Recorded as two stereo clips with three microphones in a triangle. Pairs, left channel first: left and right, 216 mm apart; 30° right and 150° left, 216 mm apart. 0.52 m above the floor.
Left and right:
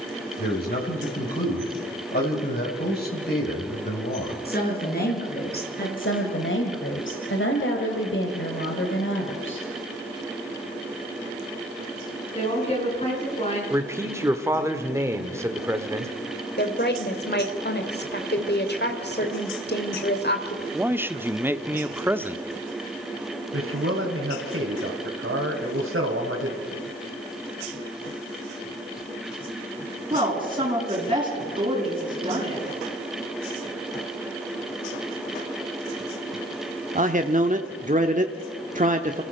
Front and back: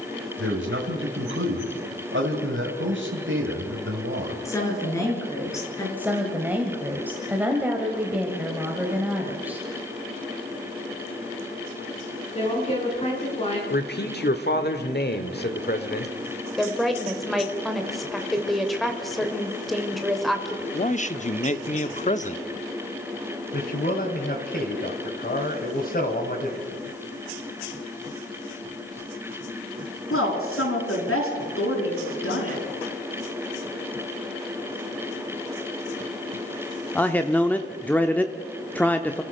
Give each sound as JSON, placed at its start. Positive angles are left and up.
{"t": 0.4, "sound": "a man speaking", "azimuth_deg": 130, "distance_m": 3.5}
{"t": 4.5, "sound": "a woman speaking", "azimuth_deg": 45, "distance_m": 6.5}
{"t": 6.0, "sound": "a woman speaking", "azimuth_deg": 70, "distance_m": 2.5}
{"t": 12.3, "sound": "a woman speaking", "azimuth_deg": 30, "distance_m": 7.5}
{"t": 13.7, "sound": "a man speaking", "azimuth_deg": -15, "distance_m": 1.8}
{"t": 16.6, "sound": "a woman speaking", "azimuth_deg": 60, "distance_m": 2.5}
{"t": 20.7, "sound": "a man speaking", "azimuth_deg": -15, "distance_m": 0.8}
{"t": 23.5, "sound": "a man speaking", "azimuth_deg": -75, "distance_m": 3.0}
{"t": 30.1, "sound": "a woman speaking", "azimuth_deg": -25, "distance_m": 6.5}
{"t": 37.0, "sound": "a man speaking", "azimuth_deg": -110, "distance_m": 0.9}